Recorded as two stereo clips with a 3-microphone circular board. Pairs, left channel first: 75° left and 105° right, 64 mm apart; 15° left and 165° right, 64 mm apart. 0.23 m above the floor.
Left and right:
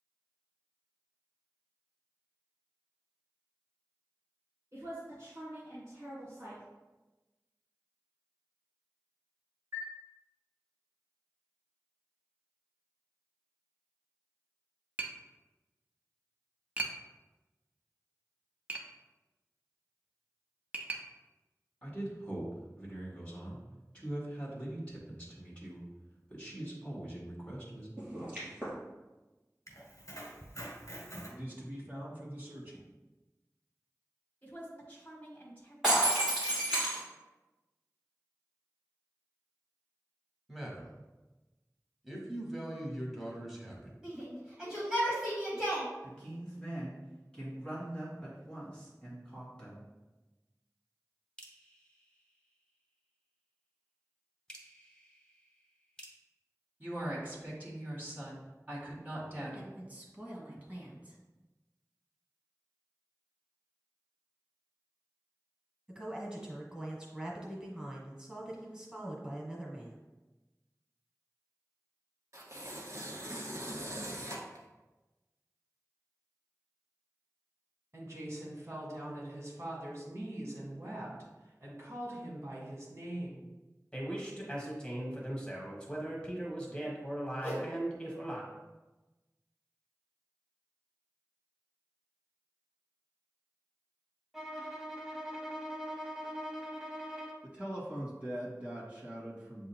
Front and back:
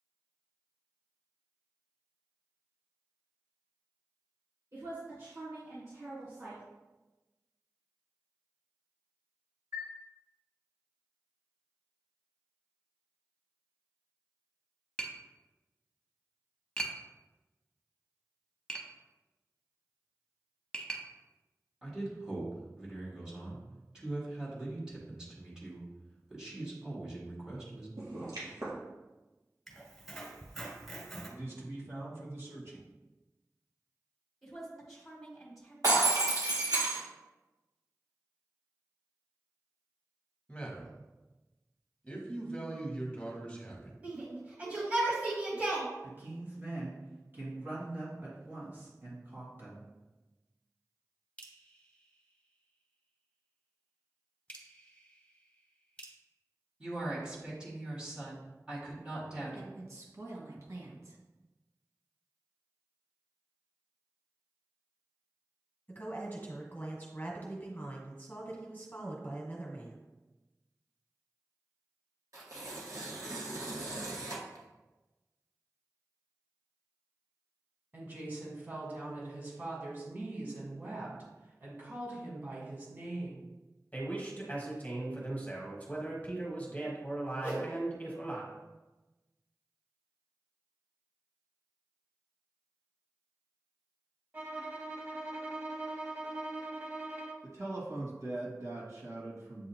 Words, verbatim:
It was a charming and terrible sight. I did hope, Veneering goes on, to have had Lady Tippins to meet you, but she is always in request of his... It is to be found for the searching. It was a charming and terrible... Madam, if you value your daughter's happiness... Leaving, and you'll never see me again! The king's men came running up at once and caught them. You are expecting your son. I could not doubt it. It would spoil my plans. The coadjutor glanced rapidly behind and saw that he was followed by another man. And Jason fell down at his father's knees and wept, and called him by his name. They wished to ascertain for themselves whether Peter was dead or alive, and if alive. The telephone's dead, Dot shouted from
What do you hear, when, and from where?
4.7 s a woman speaking: 140° right, 2 m
9.7 s a chime: 150° right, 1.8 m
15.0 s tapping: 55° right, 0.6 m
21.8 s a man speaking: 120° left, 1.5 m
28.0 s a pop: 170° right, 2 m
29.7 s a squeak: 100° left, 1.5 m
31.3 s a man speaking: 150° right, 1.4 m
34.4 s a woman speaking: 95° left, 1.2 m
35.8 s breaking glass: 175° left, 2 m
40.5 s a man speaking: 25° right, 1.0 m
44.0 s a shout: 175° right, 1.6 m
46.0 s a man speaking: 155° left, 2 m
51.4 s dripping: 20° left, 0.8 m
56.8 s a woman speaking: 110° right, 1.5 m
59.5 s a woman speaking: 165° right, 1.4 m
65.9 s a woman speaking: 35° right, 1.5 m
72.3 s tearing paper: 140° right, 1.0 m
77.9 s a woman speaking: 120° right, 1.6 m
83.9 s a man speaking: 20° left, 1.1 m
87.4 s a whoosh: 145° right, 2.0 m
94.3 s a violin: 170° left, 0.7 m
97.4 s a man speaking: 165° right, 1.9 m